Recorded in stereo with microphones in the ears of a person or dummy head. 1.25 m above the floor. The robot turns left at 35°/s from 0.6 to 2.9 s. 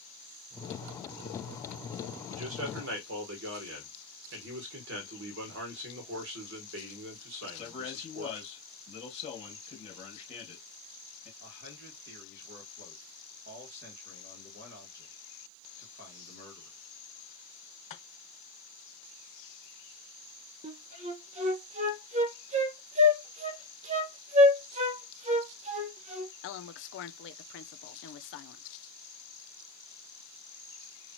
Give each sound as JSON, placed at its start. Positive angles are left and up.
{"t": 2.3, "sound": "a man speaking", "side_deg": -75, "distance_m": 1.2}
{"t": 7.4, "sound": "a man speaking", "side_deg": 35, "distance_m": 1.7}
{"t": 11.4, "sound": "a man speaking", "side_deg": -55, "distance_m": 1.3}
{"t": 17.9, "sound": "chopping", "side_deg": 35, "distance_m": 1.9}
{"t": 20.6, "sound": "a flute", "side_deg": -35, "distance_m": 0.5}
{"t": 26.4, "sound": "a woman speaking", "side_deg": 50, "distance_m": 0.5}